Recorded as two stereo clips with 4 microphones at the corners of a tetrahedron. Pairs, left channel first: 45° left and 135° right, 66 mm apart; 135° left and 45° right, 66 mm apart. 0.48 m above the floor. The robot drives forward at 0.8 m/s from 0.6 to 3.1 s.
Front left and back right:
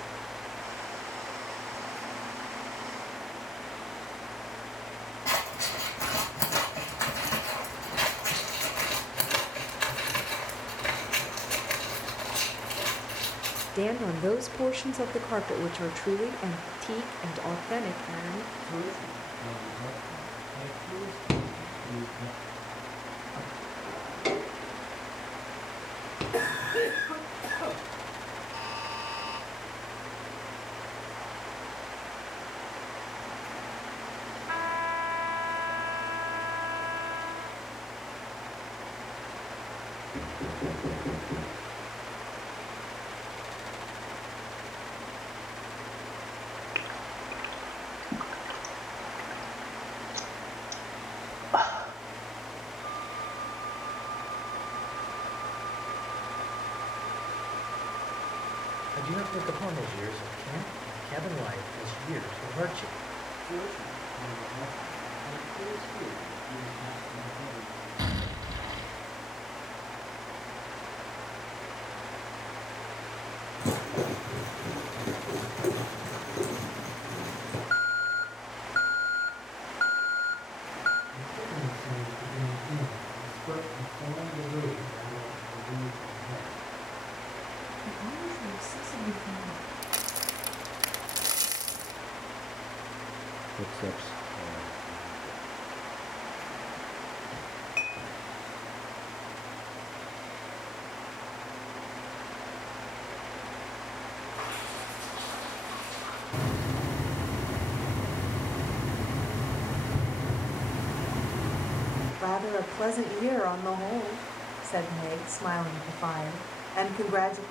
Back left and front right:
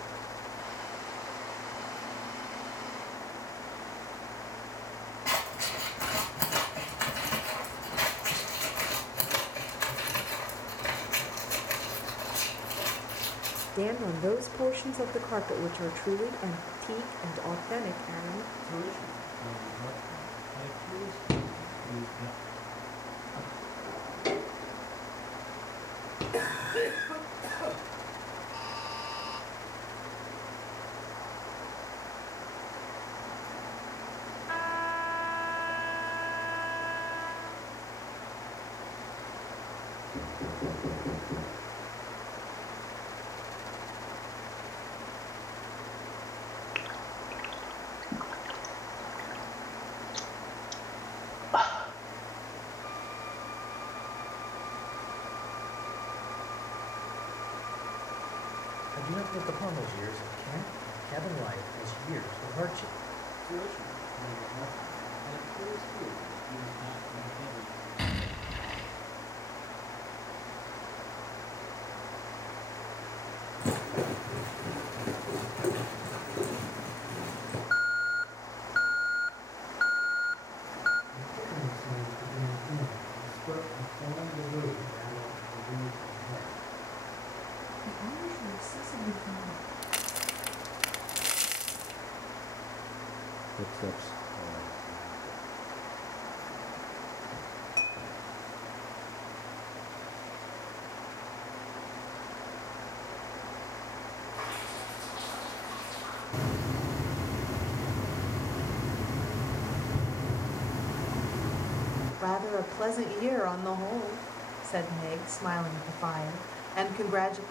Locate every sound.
5.2 s scissors: 90° left, 5 m
8.0 s scissors: 120° left, 2.5 m
13.8 s a woman speaking: 55° right, 0.8 m
18.6 s a man speaking: 95° left, 5 m
21.3 s a rattle: 135° left, 3 m
26.3 s a cough: 95° left, 1.8 m
28.5 s a buzzer: 175° left, 2.5 m
34.5 s a trumpet: 170° left, 2 m
40.1 s knocking: 105° left, 5 m
46.8 s a gasp: 150° right, 1.4 m
52.8 s a flute: 75° left, 2.5 m
59.0 s a man speaking: 155° left, 1.6 m
63.4 s a man speaking: 115° left, 5.5 m
68.0 s an explosion: 145° right, 1.6 m
73.6 s a rattle: 75° left, 4.5 m
77.7 s an alarm: 50° left, 1.5 m
81.1 s a man speaking: 125° left, 6.5 m
87.8 s a woman speaking: 165° right, 2.5 m
89.8 s a crack: 130° right, 0.8 m
93.6 s footsteps: 135° left, 0.7 m; by 98.1 s 95° left, 3 m
97.8 s dishes clattering: 150° left, 1.2 m
104.3 s dripping: 105° left, 4.5 m
106.3 s a hiss: 100° left, 2 m
112.2 s a woman speaking: 60° left, 1.2 m